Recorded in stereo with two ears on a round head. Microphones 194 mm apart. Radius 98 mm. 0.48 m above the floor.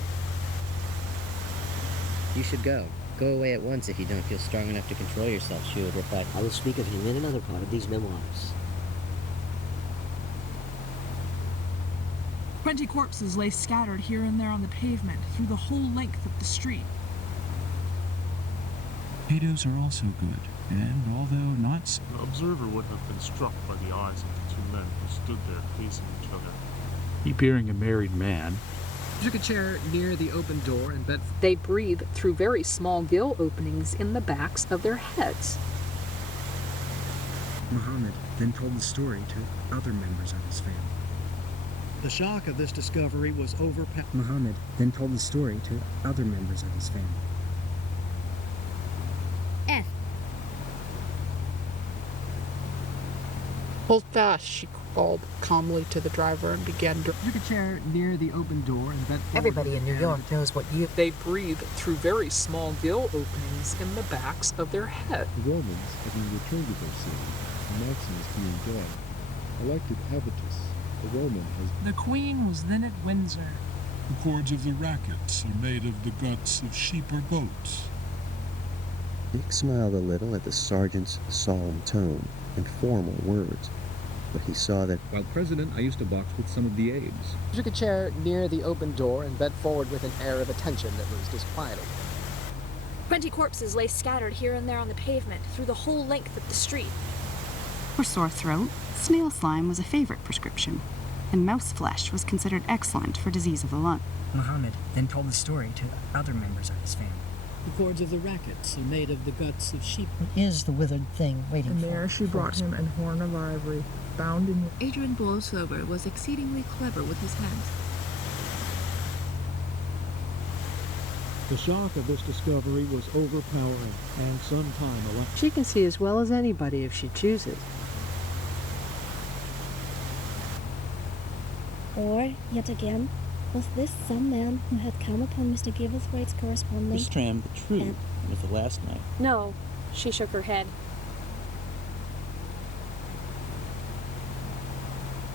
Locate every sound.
2.4 s a man speaking: 55° right (ahead or behind); by 6.2 s 25° right (ahead or behind)
6.3 s a man speaking: 30° left (ahead or behind)
12.7 s a woman speaking: 50° left (ahead or behind)
19.3 s a man speaking: 45° right (ahead or behind)
22.1 s a man speaking: 80° left
27.2 s a man speaking: 5° left (ahead or behind)
29.2 s a man speaking: 60° left (ahead or behind)
31.4 s a woman speaking: 5° left (ahead or behind)
37.7 s a man speaking: 55° right (ahead or behind)
42.0 s a man speaking: 85° left
44.1 s a man speaking: 15° right (ahead or behind)
49.7 s a woman speaking: 85° left
53.9 s a woman speaking: 35° right (ahead or behind)
57.2 s a man speaking: 60° left (ahead or behind)
59.4 s a woman speaking: 15° left (ahead or behind)
61.0 s a woman speaking: centre (ahead or behind)
65.4 s a man speaking: 45° left (ahead or behind)
71.8 s a woman speaking: 70° right (ahead or behind)
74.1 s a man speaking: 45° right (ahead or behind)
79.3 s a man speaking: 15° right (ahead or behind)
85.1 s a man speaking: 55° right (ahead or behind)
87.5 s a man speaking: centre (ahead or behind)
93.1 s a woman speaking: 45° left (ahead or behind)
98.0 s a woman speaking: centre (ahead or behind)
104.3 s a man speaking: 60° left (ahead or behind)
107.7 s a man speaking: 65° left (ahead or behind)
110.2 s a man speaking: 30° left (ahead or behind)
111.7 s a woman speaking: 15° right (ahead or behind)
114.8 s a woman speaking: 45° left (ahead or behind)
121.5 s a man speaking: 60° right (ahead or behind)
125.4 s a woman speaking: 10° left (ahead or behind)
132.0 s a woman speaking: 30° left (ahead or behind)
136.9 s a man speaking: 35° right (ahead or behind)
139.2 s a woman speaking: 30° right (ahead or behind)